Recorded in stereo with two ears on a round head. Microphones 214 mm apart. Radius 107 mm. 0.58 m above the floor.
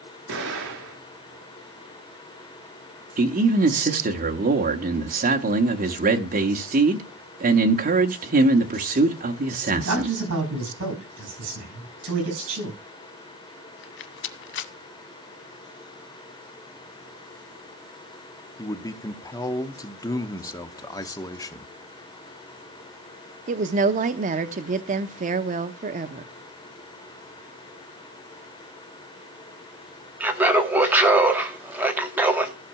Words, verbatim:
She even assisted her lord in the saddling of his red bay steed, and encouraged him in the pursuit of the assassin. Dodges about with his boat, does this man, till he gets chilled. He would be compelled to doom himself to isolation. It was no light matter to bid them farewell forever. You better watch out. I can come and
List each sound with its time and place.
0.3 s an explosion: 50° right (ahead or behind), 4 m
3.2 s a man speaking: 35° right (ahead or behind), 1.2 m
9.7 s a man speaking: 60° right (ahead or behind), 7 m
13.8 s a rattle: 50° left (ahead or behind), 0.7 m
18.6 s a man speaking: 15° left (ahead or behind), 0.9 m
23.5 s a woman speaking: 30° right (ahead or behind), 0.7 m
30.2 s laughter: 10° right (ahead or behind), 1.2 m